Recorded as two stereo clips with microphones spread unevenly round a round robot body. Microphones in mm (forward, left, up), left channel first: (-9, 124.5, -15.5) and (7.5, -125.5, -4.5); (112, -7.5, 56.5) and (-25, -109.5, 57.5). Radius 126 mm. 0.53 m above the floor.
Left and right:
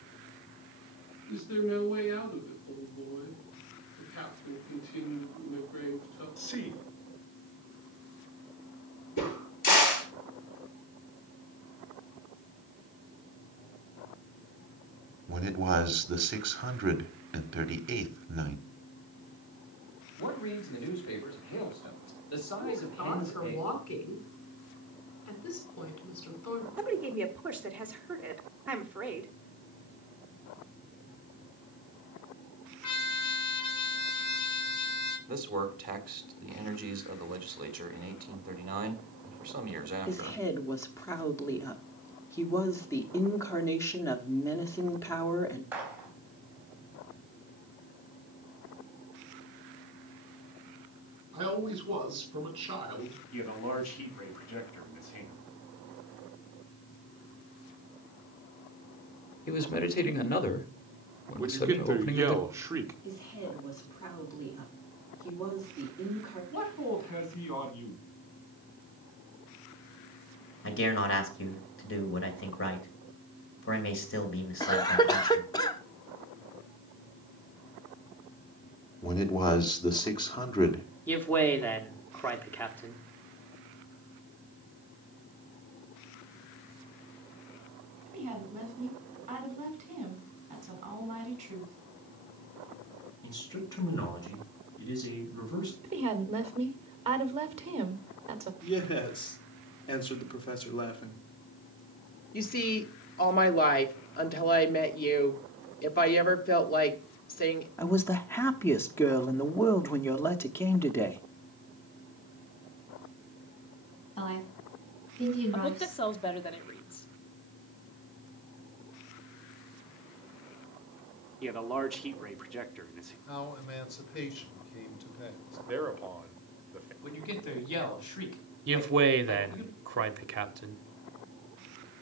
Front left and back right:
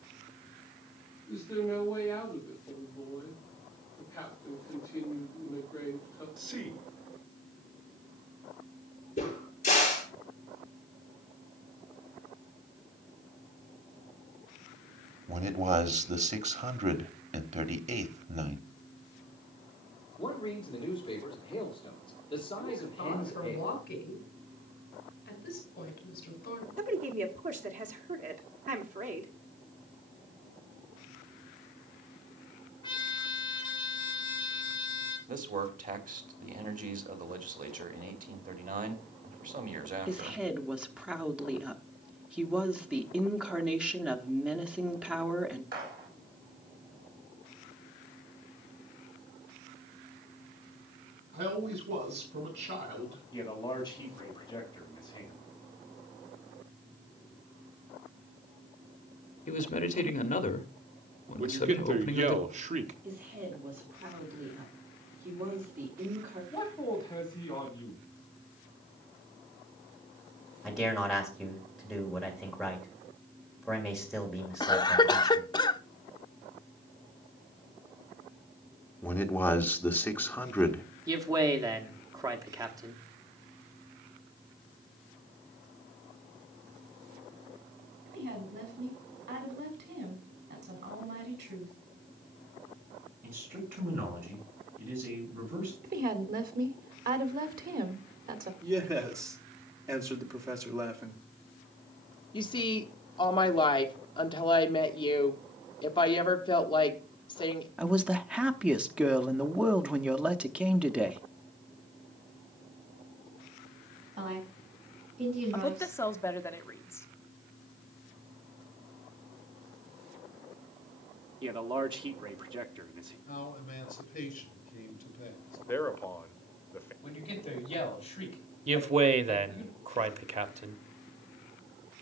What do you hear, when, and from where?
1.3 s a woman speaking: 110° left, 3 m
6.4 s a man speaking: 155° left, 2.5 m
9.2 s a crack: 90° left, 6 m
15.3 s a man speaking: 115° right, 1.2 m
20.2 s a man speaking: 95° left, 2.5 m
22.6 s a woman speaking: 65° left, 4 m
26.8 s a woman speaking: 170° right, 1.6 m
32.8 s a trumpet: 105° left, 2 m
35.3 s a man speaking: 135° right, 1.8 m
40.1 s a woman speaking: 140° left, 1.0 m
45.7 s a gunshot: 170° right, 3.5 m
51.3 s a man speaking: 155° right, 5 m
53.3 s a man speaking: 105° left, 3.5 m
59.5 s a man speaking: 55° left, 1.3 m
61.4 s a man speaking: 165° right, 0.9 m
63.0 s a woman speaking: 170° left, 5.5 m
66.5 s a man speaking: 110° left, 3.5 m
70.6 s a man speaking: 125° left, 2.5 m
74.6 s a cough: 45° left, 0.7 m
79.0 s a man speaking: 95° left, 1.0 m
81.1 s a man speaking: 165° left, 1.2 m
88.1 s a woman speaking: 145° right, 4.5 m
93.2 s a man speaking: 170° left, 5.5 m
95.8 s a woman speaking: 150° right, 1.8 m
98.6 s a man speaking: 150° left, 1.6 m
102.3 s a woman speaking: 75° left, 1.0 m
107.8 s a man speaking: 145° left, 0.6 m
114.2 s a woman speaking: 160° left, 4 m
115.5 s a woman speaking: 85° left, 0.7 m
121.4 s a man speaking: straight behind, 1.0 m
123.3 s a man speaking: 55° left, 2.5 m
125.7 s a man speaking: 10° right, 0.8 m
127.0 s a man speaking: 95° left, 3 m
128.7 s a man speaking: 115° right, 0.9 m